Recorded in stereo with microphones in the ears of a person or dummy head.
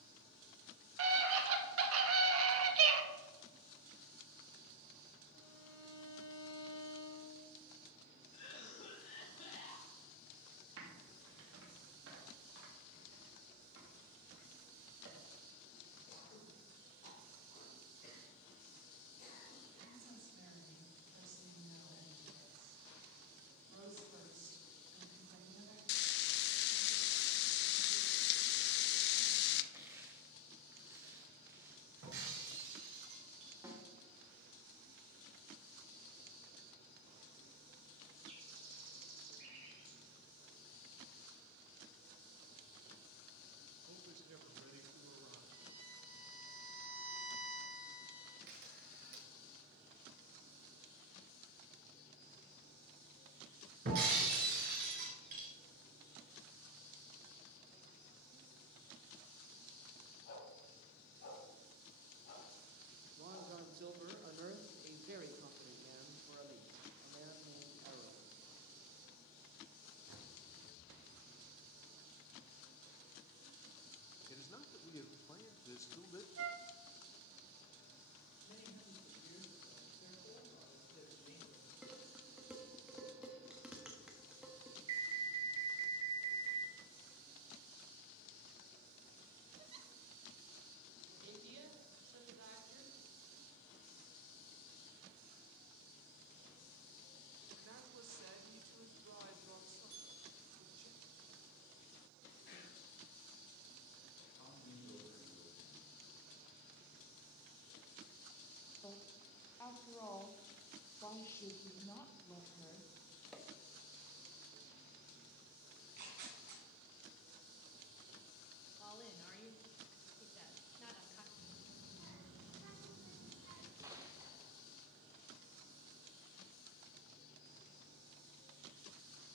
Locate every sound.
1.0 s a scream: 75° right (ahead or behind), 2.5 m; by 3.0 s 70° right (ahead or behind), 1.1 m
5.3 s a violin: 85° left, 4.5 m
8.3 s a cough: 45° left (ahead or behind), 1.6 m
10.8 s typing on a keyboard: 75° right (ahead or behind), 3 m
16.1 s throat clearing: 45° left (ahead or behind), 3 m
19.8 s a woman speaking: 85° right, 5.5 m
25.9 s frying: 55° left (ahead or behind), 0.6 m
29.7 s crushing: 10° right (ahead or behind), 1.5 m
32.0 s breaking glass: 75° right (ahead or behind), 3.5 m
33.6 s a snare drum: 15° right (ahead or behind), 1.4 m
38.3 s a bird: 65° right (ahead or behind), 2.5 m
43.9 s a man speaking: 70° right (ahead or behind), 1.4 m
45.5 s a violin: 65° right (ahead or behind), 4 m
48.5 s a camera shutter: 45° right (ahead or behind), 1.6 m
53.9 s breaking glass: 45° right (ahead or behind), 1.9 m
60.2 s a dog barking: 55° left (ahead or behind), 3 m
63.2 s a man speaking: 55° right (ahead or behind), 0.9 m
70.1 s a bird: 70° right (ahead or behind), 1.3 m
74.3 s a man speaking: 15° left (ahead or behind), 0.7 m
76.4 s a flute: 70° right (ahead or behind), 0.8 m
78.5 s a woman speaking: 50° left (ahead or behind), 1.8 m
81.8 s dishes clattering: 5° right (ahead or behind), 1.2 m
84.9 s an alarm: 25° right (ahead or behind), 2.5 m
89.6 s a giggle: 35° right (ahead or behind), 0.9 m
91.1 s a woman speaking: 70° right (ahead or behind), 2 m
97.6 s a woman speaking: 60° right (ahead or behind), 1.2 m
99.9 s a bell: 50° right (ahead or behind), 3.5 m
102.5 s whispering: 55° left (ahead or behind), 1.5 m
104.4 s a man speaking: 70° left (ahead or behind), 5 m
108.8 s a woman speaking: 15° left (ahead or behind), 1.2 m
113.3 s a pop: 5° left (ahead or behind), 0.9 m
115.8 s tearing paper: 60° right (ahead or behind), 3 m
118.8 s a woman speaking: centre (ahead or behind), 1.2 m
121.3 s a child speaking: 70° right (ahead or behind), 1.3 m
123.8 s a gunshot: 15° right (ahead or behind), 0.9 m